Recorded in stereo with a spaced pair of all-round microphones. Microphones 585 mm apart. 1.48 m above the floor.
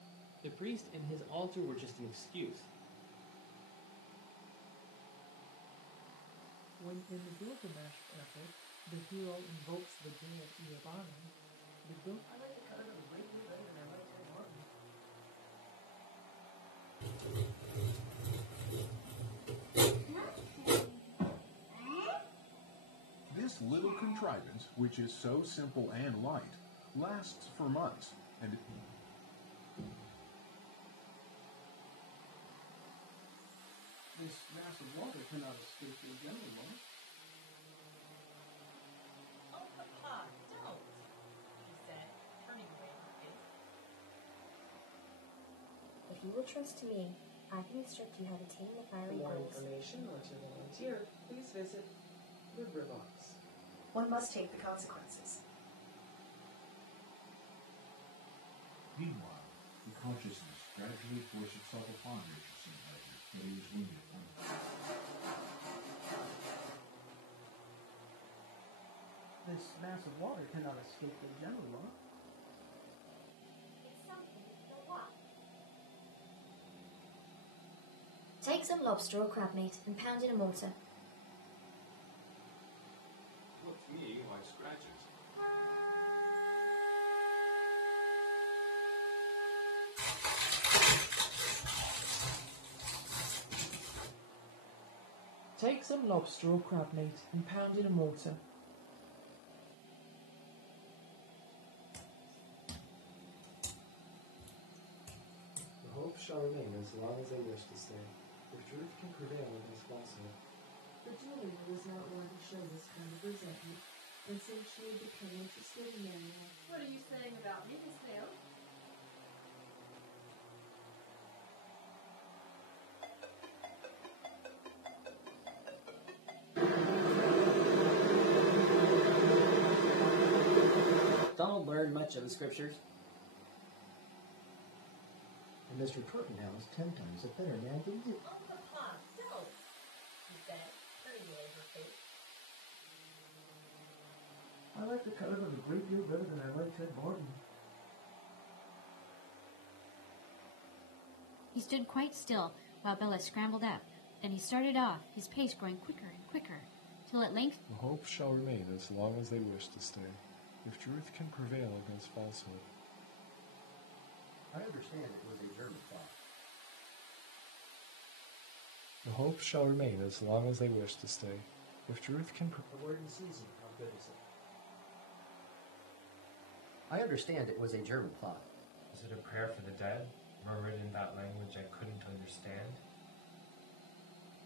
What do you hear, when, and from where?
0.4 s a man speaking: 10° right (ahead or behind), 1.6 m
6.8 s a woman speaking: 5° right (ahead or behind), 1.7 m
12.3 s a man speaking: 55° right (ahead or behind), 3.5 m
17.0 s writing: 35° right (ahead or behind), 1.9 m
20.1 s a child speaking: 10° right (ahead or behind), 3 m
23.3 s a man speaking: 55° left (ahead or behind), 0.7 m
28.7 s a thud: 5° right (ahead or behind), 6 m
34.1 s a man speaking: 35° right (ahead or behind), 2.5 m
39.5 s a woman speaking: 50° right (ahead or behind), 2 m
46.1 s a woman speaking: 80° left, 0.9 m
49.0 s a woman speaking: 5° right (ahead or behind), 6.5 m
53.9 s a woman speaking: 65° right (ahead or behind), 3.5 m
59.0 s a man speaking: 45° right (ahead or behind), 1.5 m
64.4 s sawing: 50° right (ahead or behind), 3 m
69.4 s a man speaking: 45° right (ahead or behind), 1.3 m
73.8 s a woman speaking: 80° right, 1.9 m
78.4 s a woman speaking: 80° right, 1.4 m
83.5 s a man speaking: 35° right (ahead or behind), 5 m
85.3 s a flute: 45° right (ahead or behind), 1.2 m
90.0 s a crack: 30° right (ahead or behind), 7 m
95.6 s a woman speaking: 75° right (ahead or behind), 0.8 m
101.9 s footsteps: 20° right (ahead or behind), 1.5 m; by 105.7 s 5° left (ahead or behind), 2.5 m
105.8 s a man speaking: 25° right (ahead or behind), 5 m
111.0 s a woman speaking: 15° right (ahead or behind), 3.5 m
116.7 s a woman speaking: 45° right (ahead or behind), 3 m
123.0 s a ringtone: 45° right (ahead or behind), 1.9 m
126.6 s boiling: 20° right (ahead or behind), 4 m
131.4 s a man speaking: 5° right (ahead or behind), 1.1 m
135.7 s a man speaking: 45° left (ahead or behind), 1.4 m
138.2 s a woman speaking: 65° right (ahead or behind), 3 m
144.8 s a man speaking: 45° right (ahead or behind), 1.6 m
151.6 s a woman speaking: 40° left (ahead or behind), 0.5 m
157.7 s a man speaking: 50° left (ahead or behind), 0.6 m
164.5 s a man speaking: 15° right (ahead or behind), 5.5 m
169.1 s a man speaking: 60° right (ahead or behind), 0.7 m
172.7 s a man speaking: 5° right (ahead or behind), 6 m
176.9 s a man speaking: 55° right (ahead or behind), 0.9 m
178.9 s a man speaking: 20° left (ahead or behind), 3 m